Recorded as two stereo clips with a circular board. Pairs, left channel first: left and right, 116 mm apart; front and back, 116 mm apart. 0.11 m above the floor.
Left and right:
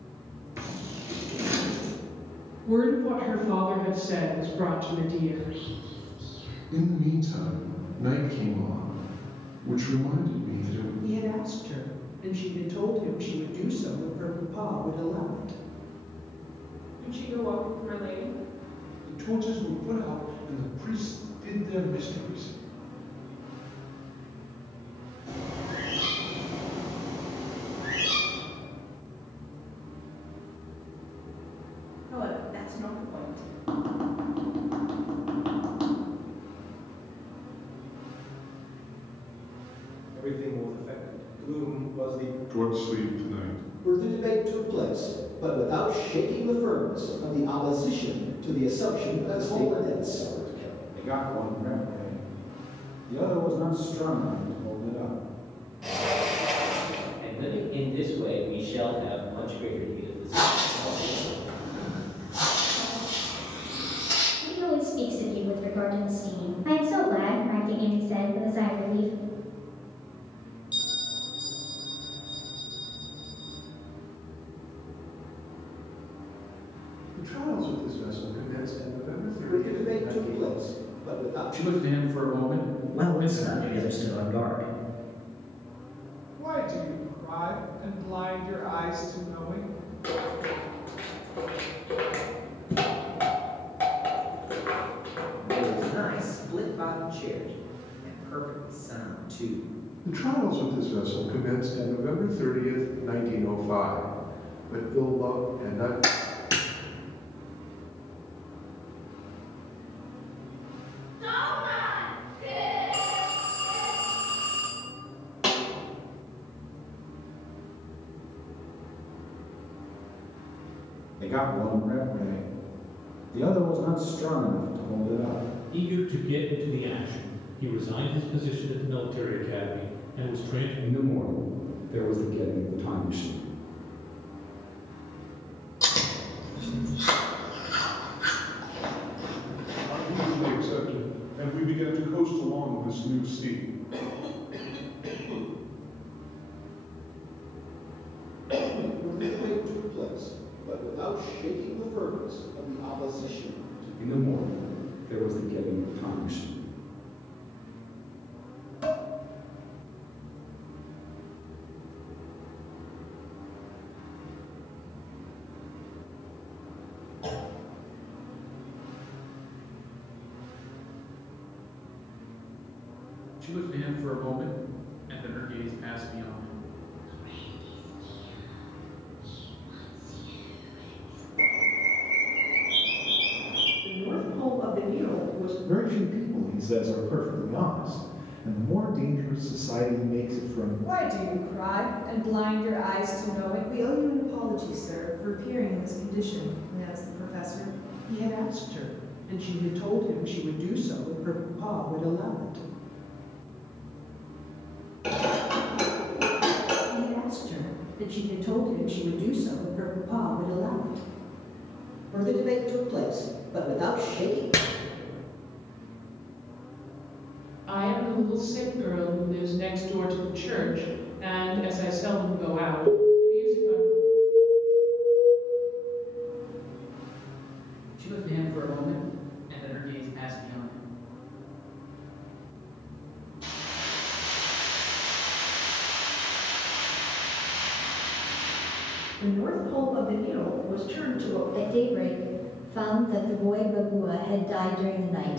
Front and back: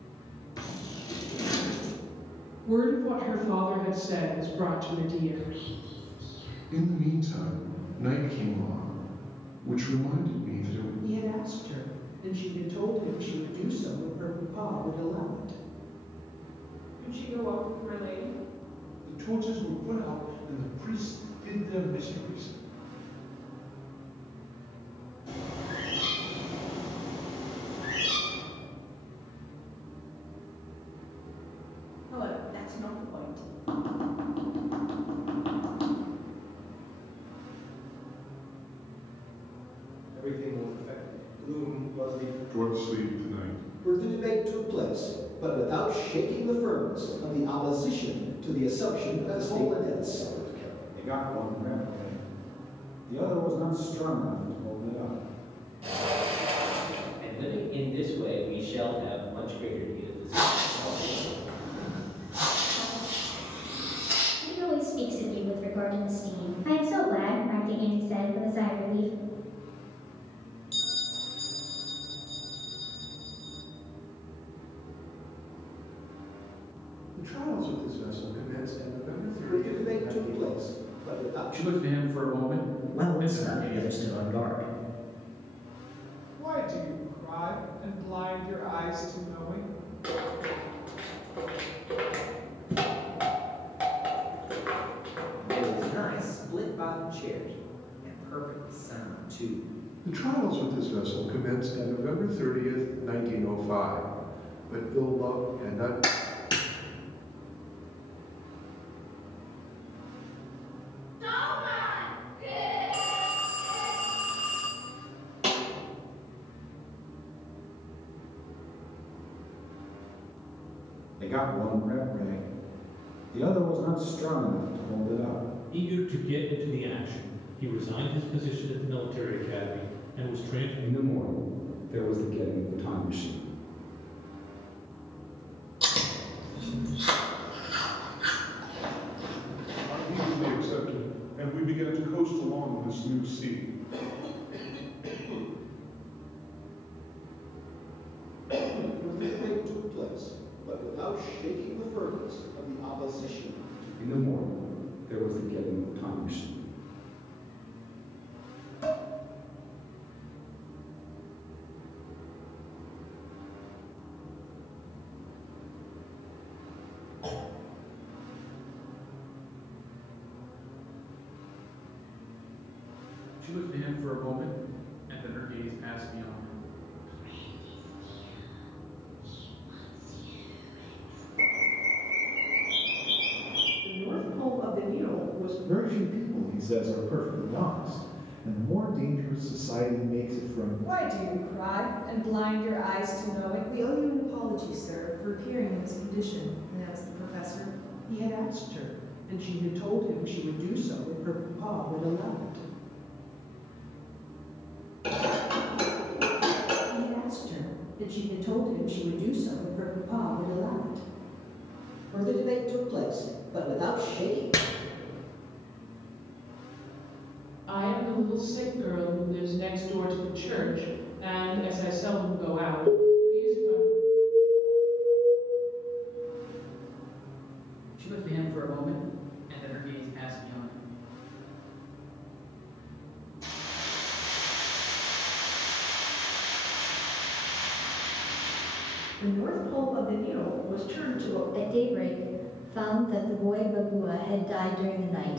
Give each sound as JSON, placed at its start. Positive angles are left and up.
{"t": 0.6, "sound": "scissors", "azimuth_deg": -35, "distance_m": 0.7}
{"t": 2.7, "sound": "a woman speaking", "azimuth_deg": -150, "distance_m": 1.4}
{"t": 5.3, "sound": "whispering", "azimuth_deg": -25, "distance_m": 1.2}
{"t": 6.7, "sound": "a man speaking", "azimuth_deg": -105, "distance_m": 1.8}
{"t": 11.0, "sound": "a woman speaking", "azimuth_deg": 170, "distance_m": 1.8}
{"t": 17.0, "sound": "a woman speaking", "azimuth_deg": -170, "distance_m": 1.7}
{"t": 19.1, "sound": "a man speaking", "azimuth_deg": -175, "distance_m": 1.8}
{"t": 25.3, "sound": "a bird", "azimuth_deg": 45, "distance_m": 1.8}
{"t": 32.1, "sound": "a woman speaking", "azimuth_deg": 25, "distance_m": 1.6}
{"t": 33.7, "sound": "tapping", "azimuth_deg": -10, "distance_m": 1.0}
{"t": 40.1, "sound": "a man speaking", "azimuth_deg": -150, "distance_m": 1.9}
{"t": 42.5, "sound": "a man speaking", "azimuth_deg": 175, "distance_m": 1.1}
{"t": 43.8, "sound": "a man speaking", "azimuth_deg": 80, "distance_m": 1.9}
{"t": 49.3, "sound": "a man speaking", "azimuth_deg": 95, "distance_m": 1.5}
{"t": 51.0, "sound": "a man speaking", "azimuth_deg": 155, "distance_m": 1.5}
{"t": 55.8, "sound": "a sliding door", "azimuth_deg": -175, "distance_m": 0.6}
{"t": 57.2, "sound": "a man speaking", "azimuth_deg": -130, "distance_m": 1.9}
{"t": 60.3, "sound": "breathing", "azimuth_deg": 120, "distance_m": 1.6}
{"t": 64.4, "sound": "a woman speaking", "azimuth_deg": 95, "distance_m": 1.9}
{"t": 66.7, "sound": "a woman speaking", "azimuth_deg": -50, "distance_m": 1.6}
{"t": 70.7, "sound": "a bell", "azimuth_deg": -10, "distance_m": 1.1}
{"t": 77.2, "sound": "a man speaking", "azimuth_deg": 125, "distance_m": 1.7}
{"t": 79.5, "sound": "a man speaking", "azimuth_deg": -60, "distance_m": 1.2}
{"t": 81.5, "sound": "a man speaking", "azimuth_deg": 120, "distance_m": 1.3}
{"t": 82.9, "sound": "a man speaking", "azimuth_deg": 45, "distance_m": 1.3}
{"t": 86.4, "sound": "a woman speaking", "azimuth_deg": 45, "distance_m": 1.9}
{"t": 90.0, "sound": "a rattle", "azimuth_deg": 125, "distance_m": 0.8}
{"t": 95.4, "sound": "a man speaking", "azimuth_deg": 25, "distance_m": 1.6}
{"t": 100.0, "sound": "a man speaking", "azimuth_deg": 90, "distance_m": 1.1}
{"t": 106.0, "sound": "a clap", "azimuth_deg": 40, "distance_m": 1.9}
{"t": 111.2, "sound": "laughter", "azimuth_deg": -140, "distance_m": 1.2}
{"t": 112.9, "sound": "a phone ringing", "azimuth_deg": 125, "distance_m": 0.8}
{"t": 115.4, "sound": "a snare drum", "azimuth_deg": -175, "distance_m": 1.5}
{"t": 121.2, "sound": "a man speaking", "azimuth_deg": 75, "distance_m": 1.2}
{"t": 125.7, "sound": "a man speaking", "azimuth_deg": -125, "distance_m": 2.0}
{"t": 130.8, "sound": "a man speaking", "azimuth_deg": 75, "distance_m": 1.8}
{"t": 135.8, "sound": "chewing", "azimuth_deg": 150, "distance_m": 1.0}
{"t": 139.9, "sound": "a man speaking", "azimuth_deg": -120, "distance_m": 1.5}
{"t": 143.9, "sound": "a cough", "azimuth_deg": -25, "distance_m": 1.6}
{"t": 149.0, "sound": "a man speaking", "azimuth_deg": -100, "distance_m": 1.5}
{"t": 154.0, "sound": "a man speaking", "azimuth_deg": 115, "distance_m": 1.3}
{"t": 158.8, "sound": "dishes clattering", "azimuth_deg": -30, "distance_m": 0.8}
{"t": 167.2, "sound": "a clunk", "azimuth_deg": 70, "distance_m": 0.9}
{"t": 173.4, "sound": "a man speaking", "azimuth_deg": -175, "distance_m": 1.1}
{"t": 177.1, "sound": "whispering", "azimuth_deg": -120, "distance_m": 1.5}
{"t": 181.4, "sound": "a bird", "azimuth_deg": -130, "distance_m": 1.0}
{"t": 183.8, "sound": "a woman speaking", "azimuth_deg": 180, "distance_m": 1.4}
{"t": 185.7, "sound": "a man speaking", "azimuth_deg": -170, "distance_m": 1.9}
{"t": 190.8, "sound": "a woman speaking", "azimuth_deg": 45, "distance_m": 1.5}
{"t": 193.7, "sound": "a woman speaking", "azimuth_deg": 45, "distance_m": 1.4}
{"t": 198.1, "sound": "a woman speaking", "azimuth_deg": -145, "distance_m": 1.1}
{"t": 205.0, "sound": "dishes clattering", "azimuth_deg": -170, "distance_m": 1.8}
{"t": 206.9, "sound": "a woman speaking", "azimuth_deg": 165, "distance_m": 1.4}
{"t": 212.1, "sound": "a man speaking", "azimuth_deg": -170, "distance_m": 1.5}
{"t": 214.5, "sound": "chopping", "azimuth_deg": 45, "distance_m": 0.5}
{"t": 217.7, "sound": "a woman speaking", "azimuth_deg": -5, "distance_m": 1.7}
{"t": 222.9, "sound": "an alarm", "azimuth_deg": -110, "distance_m": 1.7}
{"t": 228.0, "sound": "a man speaking", "azimuth_deg": 105, "distance_m": 2.0}
{"t": 233.4, "sound": "keys jangling", "azimuth_deg": 55, "distance_m": 1.7}
{"t": 239.2, "sound": "a woman speaking", "azimuth_deg": 50, "distance_m": 1.2}
{"t": 241.5, "sound": "a woman speaking", "azimuth_deg": 110, "distance_m": 1.2}